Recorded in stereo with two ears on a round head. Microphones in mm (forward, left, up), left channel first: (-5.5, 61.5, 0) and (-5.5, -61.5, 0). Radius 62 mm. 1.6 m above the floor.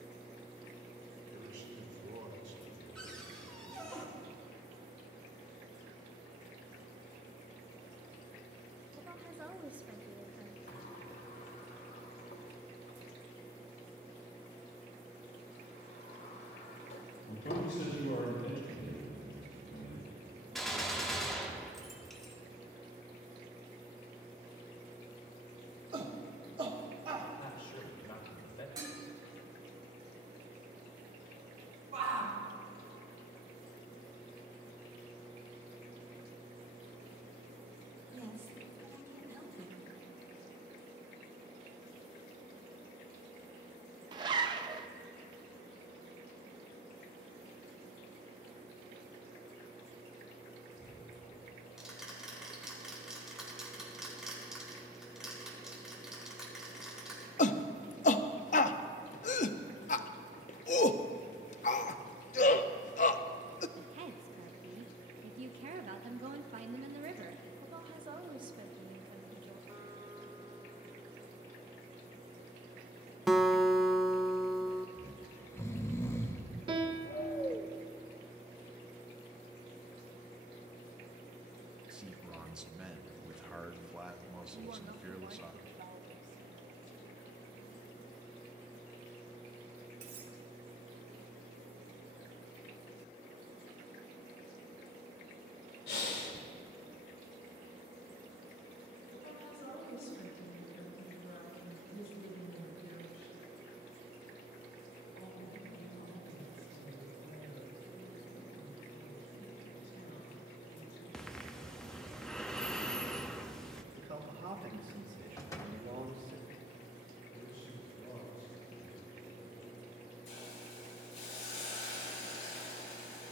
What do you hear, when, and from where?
1.3 s a man speaking: 65° right (ahead or behind), 3 m; by 4.0 s 35° right (ahead or behind), 2 m
3.0 s a cupboard door: 5° left (ahead or behind), 3 m
9.0 s a woman speaking: 10° right (ahead or behind), 0.6 m
10.7 s a sliding door: 80° left, 1.8 m
17.3 s a man speaking: 75° left (ahead or behind), 3.5 m
20.6 s a gunshot: centre (ahead or behind), 1.7 m
25.9 s a shout: 35° right (ahead or behind), 1.7 m
27.4 s a man speaking: 40° left (ahead or behind), 1.2 m
28.8 s dishes clattering: 30° right (ahead or behind), 6 m
31.9 s a shout: 60° right (ahead or behind), 5 m
38.1 s a woman speaking: 20° right (ahead or behind), 2 m
44.1 s a zipper: 30° right (ahead or behind), 0.6 m
50.8 s ticking: 5° right (ahead or behind), 4 m
57.4 s a shout: 55° left (ahead or behind), 0.5 m
63.8 s a woman speaking: 50° right (ahead or behind), 0.5 m
67.6 s a woman speaking: 35° right (ahead or behind), 0.9 m
69.7 s a guitar: 25° right (ahead or behind), 2.5 m
73.3 s a guitar: centre (ahead or behind), 0.7 m
75.0 s snoring: 20° left (ahead or behind), 0.7 m
76.7 s a piano: 35° right (ahead or behind), 1.0 m
81.9 s a man speaking: 5° right (ahead or behind), 0.7 m
84.5 s a woman speaking: 60° right (ahead or behind), 0.6 m
90.0 s cutlery clinking: 55° right (ahead or behind), 2 m
95.9 s breathing: 85° left, 2.5 m
99.1 s a woman speaking: 80° left, 5 m
105.2 s a woman speaking: 75° left (ahead or behind), 2.5 m
111.1 s breathing: 5° left (ahead or behind), 0.6 m
113.9 s a man speaking: 60° right (ahead or behind), 1.9 m
115.4 s a door slam: 25° left (ahead or behind), 1.1 m
117.3 s a man speaking: 25° left (ahead or behind), 3.5 m
120.2 s a hiss: 50° left (ahead or behind), 4.5 m